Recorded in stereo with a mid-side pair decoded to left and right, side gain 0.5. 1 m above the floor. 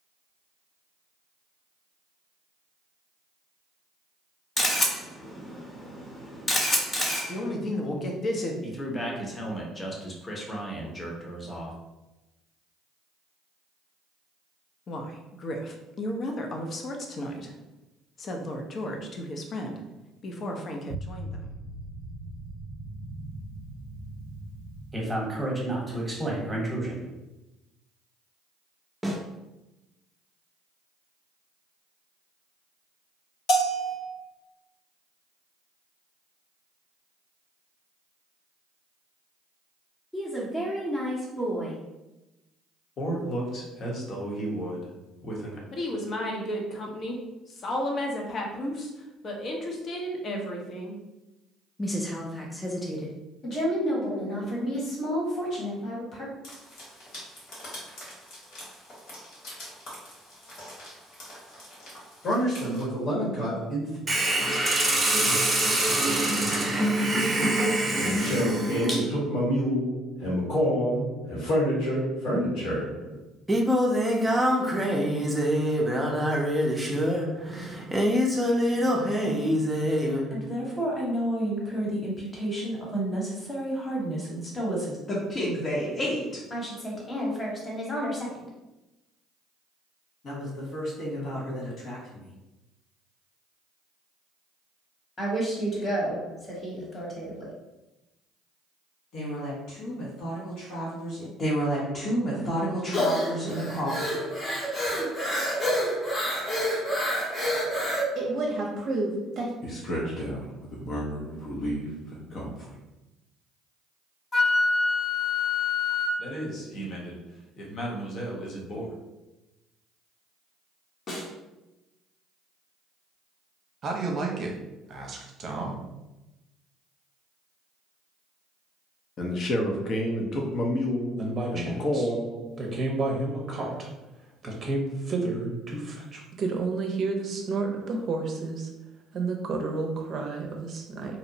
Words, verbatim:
The only thing that will get this is he threw back his helmet just as Chris Ryan jerked hers off. "Why, Griff, you're rather out of sorts tonight," said Lord George to his friend, before Frank had joined them. He found courage enough to explain her intrusion. He is a very nice boy. Or looked as though he would, with an... But he was mighty good company, solemn as a papoose, but interested in everything. Missus Halifax hesitated. A German nobleman offered me a small fortune if I would part... Garnishment with a lemon cut in... Champagne took my mule, and my corn, and furniture, furniture. People think I'm crazy, but I'm not really sure. And it's a little hazy. And therefore I know I incur the imputation of unnecessary hardness and stoicism. The pig they ate. I should say to Anne first and His Honor second. That was the first thing about her that attracted me. I wish you to go, said he authoritatively. They were like two methodical travelers. They were like two methodical travelers in a car. It would have proved that he stretched out with a murmur of relief and comfort. That is, he amended, if Mademoiselle isn't bored. How do you like it? Asked Tom. And the sheriff came and took my mule, and by chance there came by him a cart that came thither to fetch me. He could only hear the snort of the horses and the guttural cry of a snipe.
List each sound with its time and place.
4.6 s a camera shutter: 40° left, 1.1 m
7.3 s a man speaking: 40° left, 0.6 m
8.6 s a man speaking: 25° left, 0.8 m
14.9 s a woman speaking: 50° left, 0.5 m
20.9 s an explosion: 70° right, 0.6 m
24.9 s a man speaking: 5° right, 1.1 m
29.0 s a snare drum: straight ahead, 0.7 m
33.5 s a bell: 70° left, 1.3 m
40.1 s a woman speaking: 15° left, 0.7 m
43.0 s a man speaking: 50° left, 0.9 m
45.7 s a woman speaking: 50° left, 0.7 m
51.8 s a woman speaking: 15° left, 0.5 m
53.4 s a woman speaking: 60° left, 1.4 m
56.4 s frying: 70° left, 1.4 m
62.2 s a man speaking: 60° left, 1.1 m
64.1 s a hiss: 20° right, 1.0 m
68.0 s a man speaking: 70° left, 1.2 m
73.5 s singing: 5° right, 0.5 m
80.3 s a woman speaking: 30° left, 1.0 m
85.1 s a woman speaking: 45° left, 0.7 m
86.5 s a woman speaking: 25° left, 1.0 m
90.2 s a man speaking: 65° left, 1.5 m
95.2 s a woman speaking: 40° left, 1.1 m
99.1 s a woman speaking: 70° left, 1.6 m
101.4 s a woman speaking: 40° left, 0.8 m
102.9 s breathing: 40° left, 0.8 m
108.2 s a woman speaking: 50° right, 0.6 m
109.6 s a man speaking: 50° left, 0.6 m
114.3 s a flute: 35° left, 1.1 m
116.2 s a man speaking: 50° left, 0.9 m
121.1 s a snare drum: 50° left, 0.9 m
123.8 s a man speaking: 45° right, 0.7 m
129.2 s a man speaking: 50° left, 0.6 m
131.2 s a man speaking: 30° right, 0.7 m
136.3 s a woman speaking: 50° right, 0.5 m